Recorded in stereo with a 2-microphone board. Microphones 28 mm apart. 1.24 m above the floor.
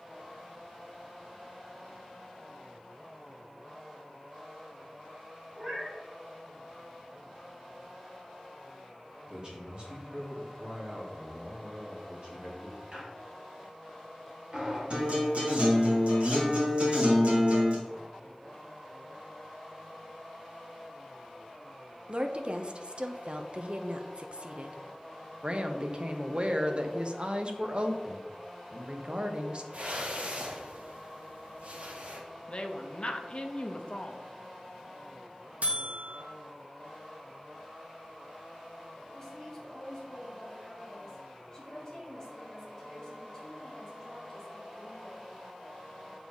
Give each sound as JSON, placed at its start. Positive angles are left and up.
{"t": 5.5, "sound": "a cat meowing", "side_deg": -5, "distance_m": 3.0}
{"t": 9.2, "sound": "a man speaking", "side_deg": -40, "distance_m": 2.5}
{"t": 12.9, "sound": "a squeak", "side_deg": -30, "distance_m": 3.0}
{"t": 14.9, "sound": "a guitar", "side_deg": -50, "distance_m": 2.5}
{"t": 22.1, "sound": "a woman speaking", "side_deg": -45, "distance_m": 0.6}
{"t": 25.4, "sound": "a woman speaking", "side_deg": -45, "distance_m": 0.7}
{"t": 29.7, "sound": "a whoosh", "side_deg": -55, "distance_m": 1.2}
{"t": 32.5, "sound": "a woman speaking", "side_deg": 45, "distance_m": 0.7}
{"t": 35.6, "sound": "a buzzer", "side_deg": -65, "distance_m": 1.1}
{"t": 39.1, "sound": "a woman speaking", "side_deg": 25, "distance_m": 2.5}